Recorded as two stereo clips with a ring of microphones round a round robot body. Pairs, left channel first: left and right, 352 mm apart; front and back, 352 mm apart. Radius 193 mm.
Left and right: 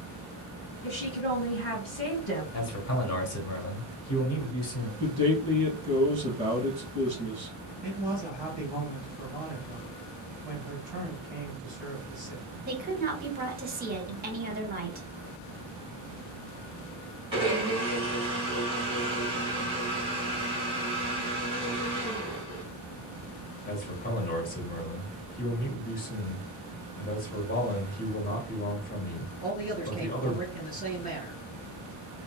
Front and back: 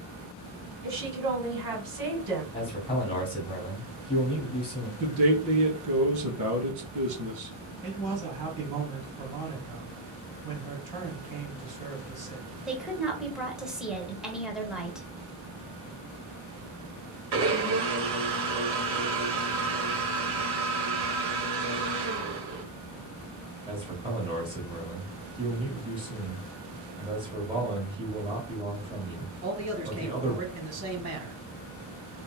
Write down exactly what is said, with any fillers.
If she could only have saved him. As for Pelennor, said Merlin, he will need using it. Sedately it goes about its business. It was a happy moment for Monica when her turn came to serve the sick. They could not be brought to see it in any other light. As for Pelennor, said Merlin, he will meet with you soon. And as for Valin, he will not be long from you. All the others but came the other... forward in the same manner.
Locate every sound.
0.8 s a woman speaking: 165° left, 2 m
2.5 s a man speaking: 70° left, 1.3 m
5.0 s a man speaking: 145° right, 2 m
7.8 s a man speaking: straight behind, 1.8 m
12.7 s a woman speaking: 95° right, 0.9 m
17.3 s a blender: 160° right, 1.5 m
23.7 s a man speaking: 125° left, 1.1 m
29.4 s a man speaking: 150° right, 1.9 m